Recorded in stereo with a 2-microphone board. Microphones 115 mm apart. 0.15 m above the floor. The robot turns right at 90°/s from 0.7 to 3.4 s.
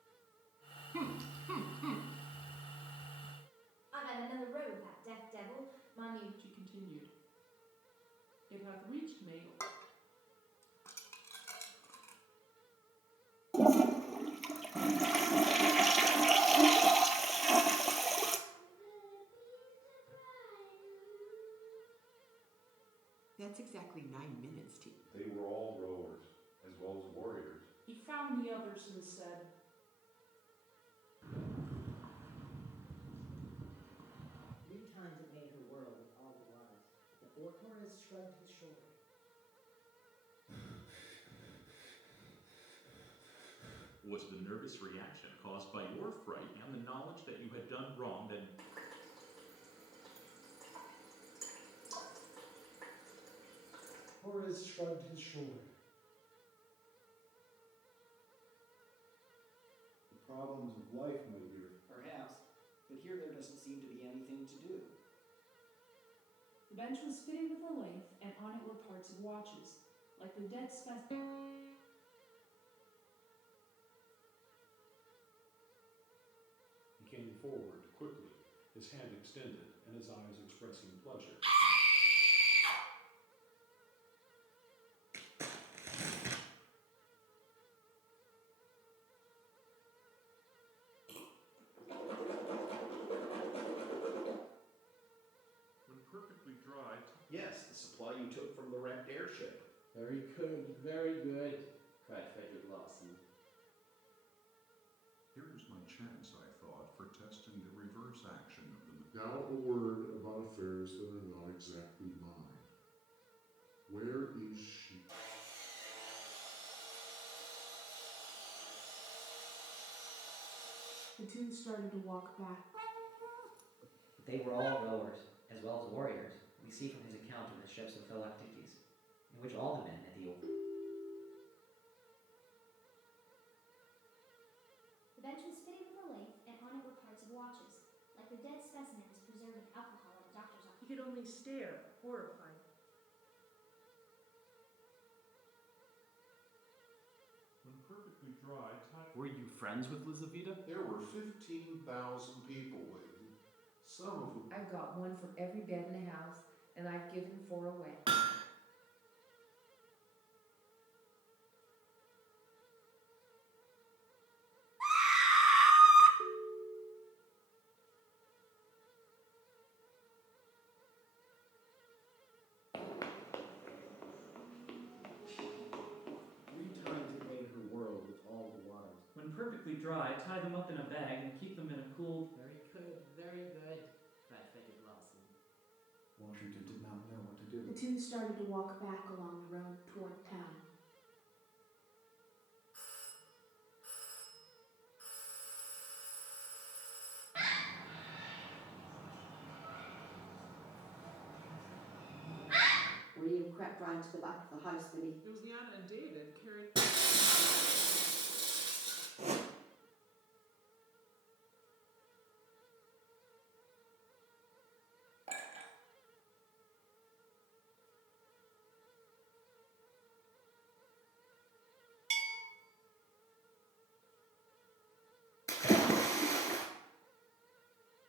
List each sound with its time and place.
0.9 s laughter: 25° right (ahead or behind), 1.2 m; by 2.1 s 5° left (ahead or behind), 1.2 m
3.9 s a woman speaking: 15° right (ahead or behind), 4.5 m
6.4 s a woman speaking: 45° right (ahead or behind), 1.9 m
9.6 s dishes clattering: 20° left (ahead or behind), 0.9 m
13.5 s a toilet flushing: centre (ahead or behind), 0.7 m
18.5 s singing: 30° left (ahead or behind), 1.9 m
23.4 s a woman speaking: 5° right (ahead or behind), 1.2 m
25.0 s a man speaking: 40° left (ahead or behind), 5 m
27.9 s a woman speaking: 15° right (ahead or behind), 3 m
31.2 s a rattle: 25° right (ahead or behind), 1.2 m
34.6 s a man speaking: 55° left (ahead or behind), 2.5 m
37.6 s a man speaking: 20° right (ahead or behind), 2.5 m
40.5 s breathing: 25° left (ahead or behind), 3.5 m
44.0 s a man speaking: 30° left (ahead or behind), 1.4 m
48.6 s a running tap: centre (ahead or behind), 4 m
54.2 s a man speaking: 20° left (ahead or behind), 4 m
60.1 s a man speaking: 40° right (ahead or behind), 2.5 m
61.9 s a man speaking: centre (ahead or behind), 3 m
66.7 s a woman speaking: 55° left (ahead or behind), 3 m
71.1 s a piano: 55° left (ahead or behind), 0.9 m
77.0 s a man speaking: 10° left (ahead or behind), 2.5 m
81.4 s a scream: 55° right (ahead or behind), 1.9 m
85.1 s crumpling: 25° right (ahead or behind), 0.9 m
91.1 s a whoosh: 55° left (ahead or behind), 2.5 m
95.9 s a man speaking: 15° right (ahead or behind), 1.8 m
97.3 s a man speaking: 15° left (ahead or behind), 4 m
99.9 s a woman speaking: 25° left (ahead or behind), 3.5 m
105.3 s a man speaking: 5° right (ahead or behind), 1.9 m
109.1 s a man speaking: 40° right (ahead or behind), 2 m
115.1 s sawing: 25° right (ahead or behind), 4 m
121.2 s a woman speaking: 25° left (ahead or behind), 1.2 m
122.7 s a cat meowing: 45° right (ahead or behind), 0.8 m
124.2 s a man speaking: 25° left (ahead or behind), 3 m
130.4 s a ringtone: 40° right (ahead or behind), 1.7 m
135.2 s a woman speaking: 20° left (ahead or behind), 3 m
140.8 s a woman speaking: 5° left (ahead or behind), 1.9 m
147.6 s a man speaking: 45° left (ahead or behind), 4.5 m
149.1 s a man speaking: 15° right (ahead or behind), 1.1 m
150.7 s a man speaking: 5° left (ahead or behind), 4 m
154.5 s a woman speaking: 10° right (ahead or behind), 2.5 m
158.1 s hammering: 55° right (ahead or behind), 0.8 m
164.8 s a scream: 5° right (ahead or behind), 1.3 m
166.2 s a ringtone: 60° right (ahead or behind), 1.5 m
172.7 s footsteps: 40° left (ahead or behind), 0.8 m; by 177.3 s centre (ahead or behind), 3 m
176.5 s a man speaking: 50° left (ahead or behind), 2.5 m
179.2 s a man speaking: 20° left (ahead or behind), 2.5 m
182.3 s a woman speaking: 20° right (ahead or behind), 1.3 m
186.2 s a man speaking: 15° left (ahead or behind), 3 m
187.7 s a woman speaking: 30° left (ahead or behind), 3 m
192.7 s a doorbell: 15° left (ahead or behind), 2 m
197.3 s a bird: 10° right (ahead or behind), 3.5 m
203.2 s a woman speaking: 5° left (ahead or behind), 5 m
205.2 s a woman speaking: 35° right (ahead or behind), 1.2 m
206.8 s breaking glass: 45° right (ahead or behind), 1.3 m
209.2 s a whoosh: 70° right (ahead or behind), 1.3 m
215.3 s a clink: 65° right (ahead or behind), 1.7 m
222.1 s a bell: 75° right (ahead or behind), 0.6 m
225.5 s a splash: 25° left (ahead or behind), 1.5 m